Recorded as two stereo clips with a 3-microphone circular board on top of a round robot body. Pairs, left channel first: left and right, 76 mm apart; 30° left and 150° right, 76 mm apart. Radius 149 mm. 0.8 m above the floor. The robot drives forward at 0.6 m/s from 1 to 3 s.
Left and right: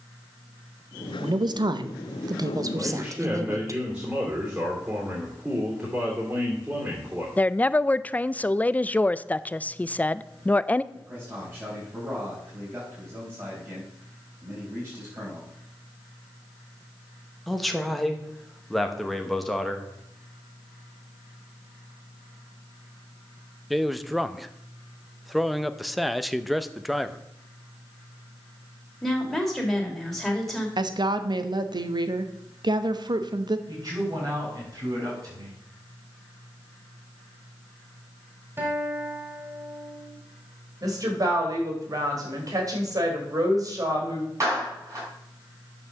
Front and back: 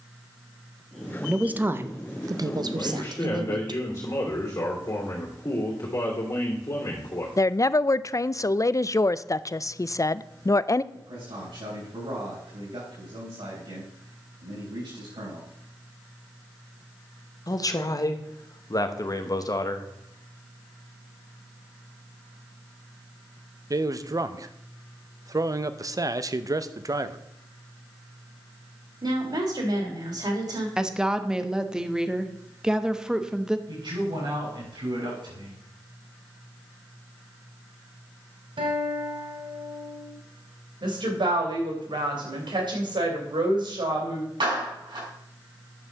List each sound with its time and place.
1.2 s a man speaking: 70° right, 0.9 m; by 3.8 s 135° right, 1.2 m
2.8 s a man speaking: 20° right, 3 m
7.4 s a woman speaking: 30° left, 0.5 m
10.9 s a man speaking: 155° right, 5 m
17.5 s a man speaking: straight ahead, 1.3 m
23.7 s a man speaking: straight behind, 0.8 m
29.0 s a woman speaking: 175° left, 3 m
30.8 s a woman speaking: 70° right, 1.0 m
33.7 s a man speaking: 135° right, 7 m
38.6 s a guitar: 155° right, 2.5 m
40.8 s a woman speaking: 135° right, 3.5 m
44.4 s a clap: 140° right, 5.5 m